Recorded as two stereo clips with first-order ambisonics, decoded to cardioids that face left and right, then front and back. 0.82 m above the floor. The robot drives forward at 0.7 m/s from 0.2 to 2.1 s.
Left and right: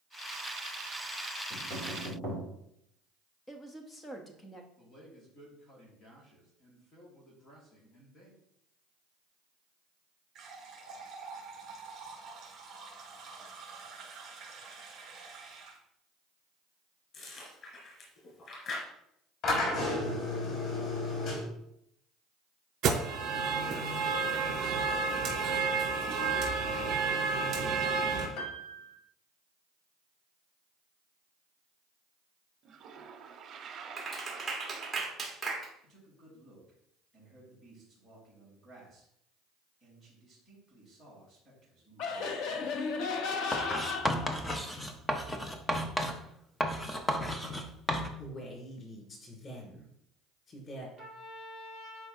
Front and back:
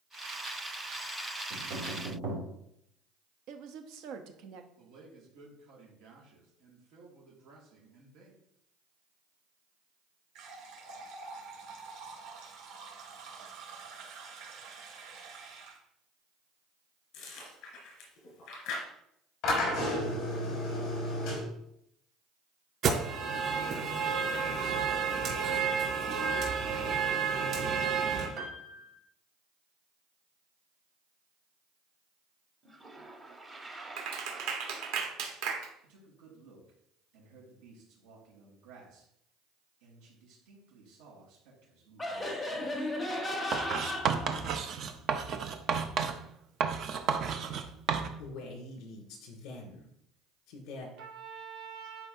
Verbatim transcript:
It was absurd to connect. The leg is good cutting gashes and filled with a dressing and baked. He took a good look and heard the beasts walking on the grass, and she distinctly saw specters moving. The way leads to them, to their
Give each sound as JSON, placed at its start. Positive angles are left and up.
{"t": 1.5, "sound": "knocking", "azimuth_deg": 155, "distance_m": 3.5}
{"t": 3.5, "sound": "a woman speaking", "azimuth_deg": 165, "distance_m": 0.8}
{"t": 4.8, "sound": "a man speaking", "azimuth_deg": 150, "distance_m": 1.9}
{"t": 10.3, "sound": "a running tap", "azimuth_deg": -155, "distance_m": 2.5}
{"t": 17.1, "sound": "chewing", "azimuth_deg": 40, "distance_m": 2.5}
{"t": 19.4, "sound": "a drill", "azimuth_deg": 50, "distance_m": 4.0}
{"t": 22.8, "sound": "an alarm", "azimuth_deg": -135, "distance_m": 3.0}
{"t": 28.4, "sound": "a piano", "azimuth_deg": 120, "distance_m": 1.8}
{"t": 32.6, "sound": "a toilet flushing", "azimuth_deg": -110, "distance_m": 0.7}
{"t": 34.0, "sound": "a clap", "azimuth_deg": -170, "distance_m": 1.4}
{"t": 35.8, "sound": "a man speaking", "azimuth_deg": 175, "distance_m": 4.0}
{"t": 42.0, "sound": "laughter", "azimuth_deg": 80, "distance_m": 0.9}
{"t": 43.5, "sound": "writing", "azimuth_deg": 165, "distance_m": 0.6}
{"t": 48.2, "sound": "a man speaking", "azimuth_deg": 30, "distance_m": 2.0}
{"t": 51.0, "sound": "a trumpet", "azimuth_deg": -170, "distance_m": 3.0}